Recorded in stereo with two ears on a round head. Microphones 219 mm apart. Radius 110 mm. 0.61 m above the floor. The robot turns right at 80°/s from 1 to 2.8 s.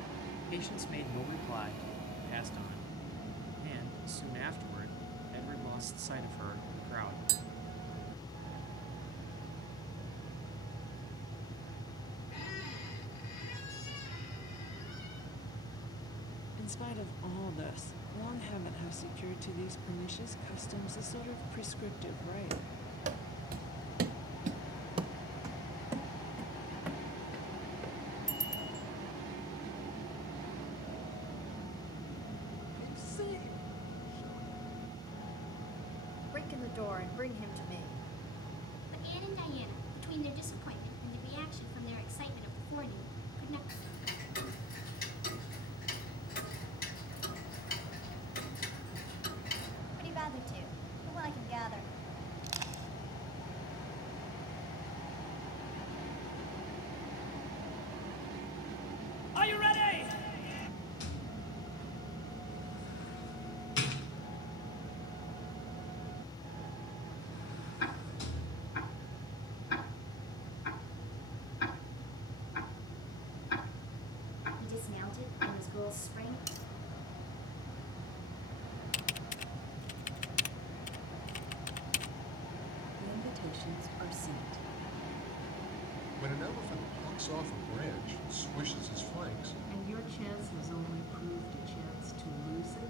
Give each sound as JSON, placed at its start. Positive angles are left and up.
{"t": 0.5, "sound": "a man speaking", "azimuth_deg": 120, "distance_m": 1.6}
{"t": 7.3, "sound": "tapping", "side_deg": -60, "distance_m": 0.9}
{"t": 12.3, "sound": "a squeak", "side_deg": 75, "distance_m": 5.0}
{"t": 16.6, "sound": "a woman speaking", "side_deg": 30, "distance_m": 0.9}
{"t": 22.5, "sound": "running footsteps", "side_deg": -25, "distance_m": 1.3}
{"t": 28.3, "sound": "a bicycle bell", "side_deg": 15, "distance_m": 3.5}
{"t": 32.8, "sound": "a man speaking", "side_deg": 60, "distance_m": 2.5}
{"t": 36.3, "sound": "a woman speaking", "side_deg": 10, "distance_m": 3.0}
{"t": 38.9, "sound": "a woman speaking", "side_deg": 55, "distance_m": 4.0}
{"t": 43.7, "sound": "ticking", "side_deg": 40, "distance_m": 3.5}
{"t": 50.0, "sound": "a woman speaking", "side_deg": 0, "distance_m": 4.0}
{"t": 52.4, "sound": "crushing", "side_deg": -15, "distance_m": 2.5}
{"t": 59.4, "sound": "a shout", "side_deg": 30, "distance_m": 1.6}
{"t": 61.0, "sound": "a rattle", "side_deg": 50, "distance_m": 2.0}
{"t": 67.8, "sound": "ticking", "side_deg": 45, "distance_m": 8.0}
{"t": 74.6, "sound": "a woman speaking", "side_deg": 35, "distance_m": 9.5}
{"t": 76.5, "sound": "cutlery clinking", "side_deg": 15, "distance_m": 4.0}
{"t": 78.9, "sound": "typing on a keyboard", "side_deg": 30, "distance_m": 0.5}
{"t": 83.0, "sound": "a woman speaking", "side_deg": -45, "distance_m": 1.6}
{"t": 86.2, "sound": "a man speaking", "side_deg": -5, "distance_m": 3.0}
{"t": 89.7, "sound": "a woman speaking", "side_deg": 0, "distance_m": 5.0}